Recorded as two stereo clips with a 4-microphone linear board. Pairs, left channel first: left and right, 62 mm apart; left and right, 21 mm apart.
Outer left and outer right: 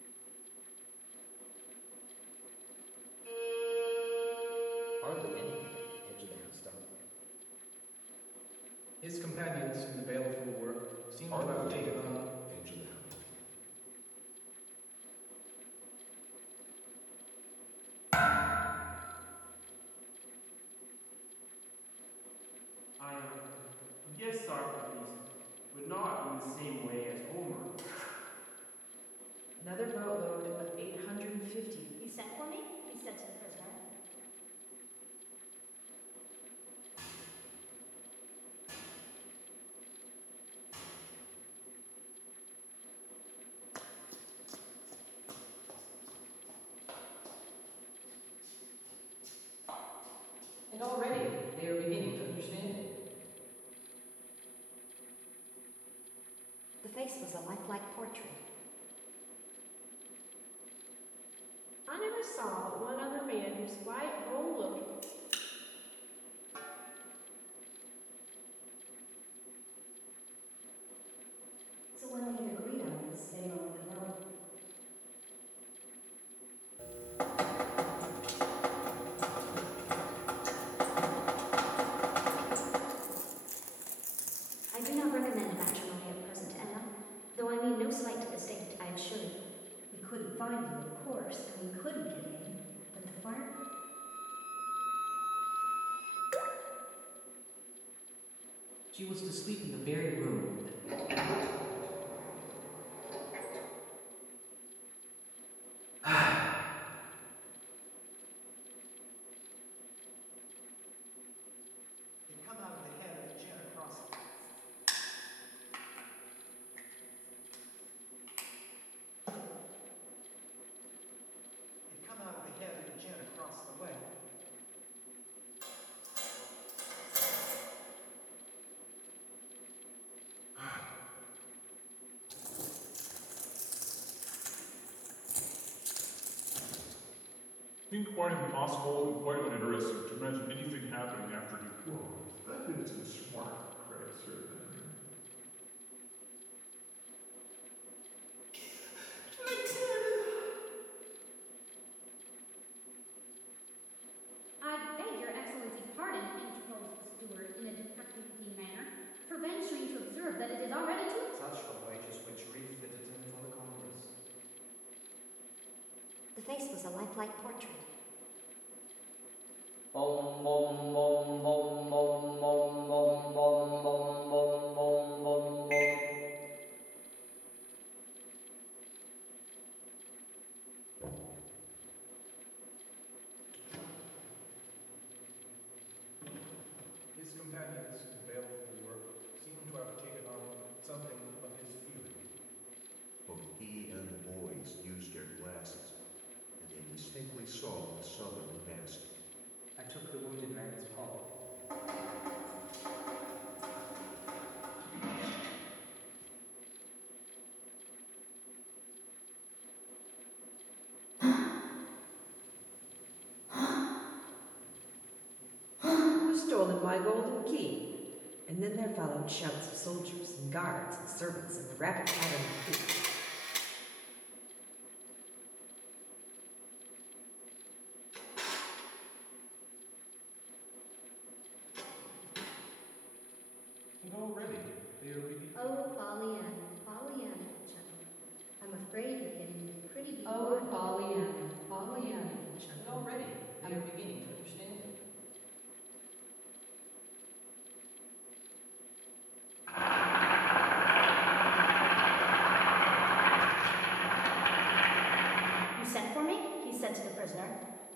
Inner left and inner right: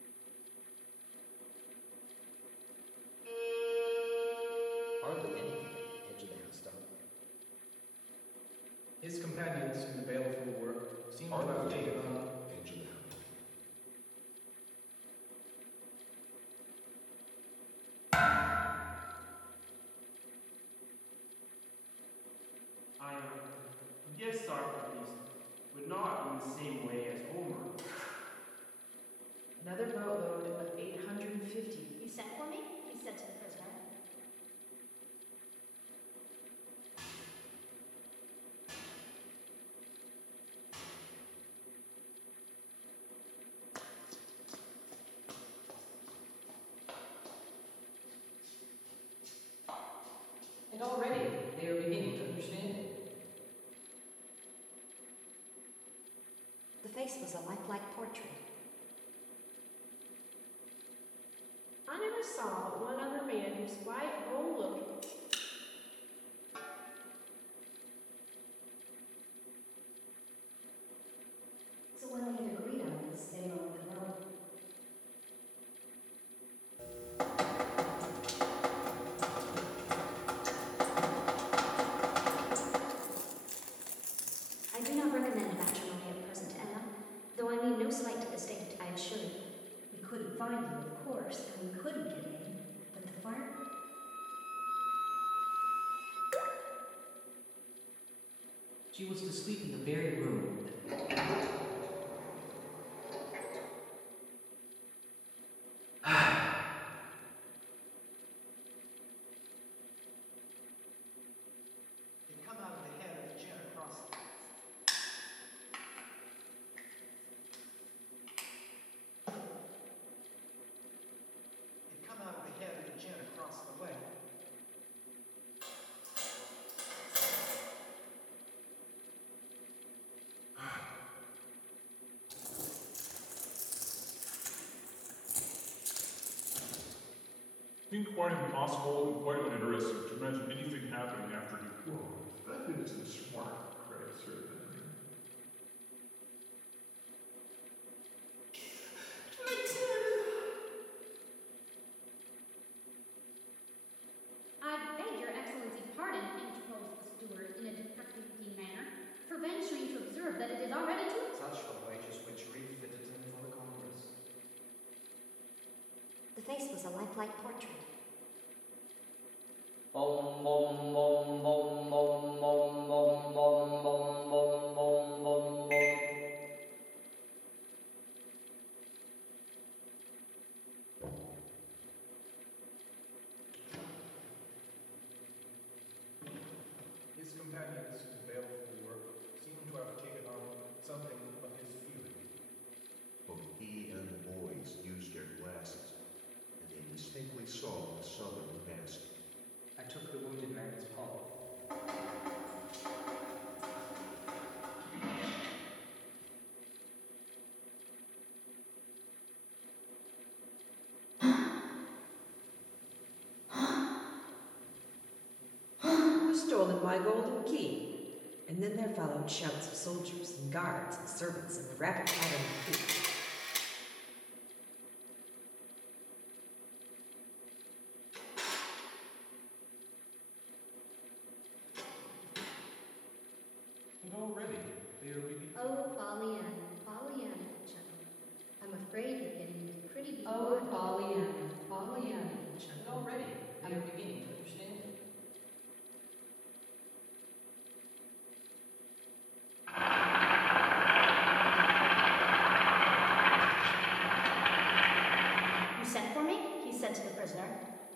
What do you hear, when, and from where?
3.2 s a violin: 30° left (ahead or behind), 0.7 m
5.0 s a man speaking: 30° right (ahead or behind), 0.9 m
9.0 s a man speaking: 10° right (ahead or behind), 1.8 m
11.3 s a man speaking: 50° right (ahead or behind), 2.0 m
13.1 s a cupboard door: 65° right (ahead or behind), 1.1 m
18.1 s a thud: 45° left (ahead or behind), 0.6 m
23.0 s a man speaking: 40° left (ahead or behind), 2.5 m
27.8 s a zipper: 5° left (ahead or behind), 2 m
29.6 s a woman speaking: 10° left (ahead or behind), 1.5 m
32.0 s a woman speaking: 35° right (ahead or behind), 1.5 m
37.0 s a rattle: 55° right (ahead or behind), 2.5 m
43.8 s running footsteps: 5° right (ahead or behind), 0.8 m; by 50.9 s 50° right (ahead or behind), 7 m
50.7 s a man speaking: 20° right (ahead or behind), 3 m
56.8 s a woman speaking: 25° left (ahead or behind), 0.9 m
61.9 s a woman speaking: 20° right (ahead or behind), 0.9 m
65.0 s a camera shutter: 40° left (ahead or behind), 0.7 m
66.5 s a snare drum: 45° right (ahead or behind), 1.1 m
72.0 s a woman speaking: 40° left (ahead or behind), 3.5 m
76.8 s dripping: 30° left (ahead or behind), 0.7 m
82.9 s crumpling: 50° left (ahead or behind), 0.6 m
84.7 s a woman speaking: 30° left (ahead or behind), 1.5 m
89.9 s a woman speaking: 30° left (ahead or behind), 2.5 m
93.5 s a flute: 30° right (ahead or behind), 0.9 m
96.3 s dripping: 10° right (ahead or behind), 0.7 m
98.9 s a man speaking: centre (ahead or behind), 2.0 m
100.8 s a sliding door: 20° right (ahead or behind), 1.1 m
106.0 s a gasp: 70° right (ahead or behind), 2.5 m
112.3 s a man speaking: 70° right (ahead or behind), 2.5 m
114.1 s a crack: 40° right (ahead or behind), 0.9 m
119.3 s a bird: 65° right (ahead or behind), 1.9 m
121.9 s a man speaking: 35° left (ahead or behind), 1.7 m
125.6 s a dropped coin: 75° right (ahead or behind), 2 m
130.6 s a gasp: 15° right (ahead or behind), 0.8 m
132.3 s crumpling: 10° right (ahead or behind), 1.8 m
137.9 s a man speaking: 20° left (ahead or behind), 1.2 m
141.8 s a man speaking: 75° right (ahead or behind), 3 m
148.5 s a sneeze: centre (ahead or behind), 1.8 m
154.6 s a woman speaking: 40° right (ahead or behind), 1.3 m
161.3 s a man speaking: 45° right (ahead or behind), 3 m
166.4 s a woman speaking: 10° left (ahead or behind), 0.8 m
169.9 s singing: 65° left (ahead or behind), 1.0 m
175.7 s a microwave: 10° right (ahead or behind), 1.0 m
181.0 s knocking: 20° left (ahead or behind), 0.8 m
183.5 s a drawer: 25° right (ahead or behind), 1.9 m
187.2 s a man speaking: 20° right (ahead or behind), 1.7 m
193.3 s a man speaking: 10° left (ahead or behind), 0.9 m
199.8 s a man speaking: 60° right (ahead or behind), 2 m
201.2 s dripping: 70° right (ahead or behind), 2.5 m
204.8 s a drawer: 70° right (ahead or behind), 1.6 m
211.2 s a gasp: 55° left (ahead or behind), 3 m
216.2 s a woman speaking: 30° right (ahead or behind), 0.9 m
222.1 s a camera shutter: 10° right (ahead or behind), 1.4 m
228.1 s a drawer: 10° left (ahead or behind), 1.4 m
234.0 s a man speaking: 60° left (ahead or behind), 1.7 m
235.6 s a woman speaking: 40° left (ahead or behind), 1.3 m
240.2 s a woman speaking: 30° right (ahead or behind), 1.9 m
242.8 s a man speaking: 10° right (ahead or behind), 3 m
249.7 s boiling: 65° left (ahead or behind), 0.8 m
255.8 s a woman speaking: 30° right (ahead or behind), 1.1 m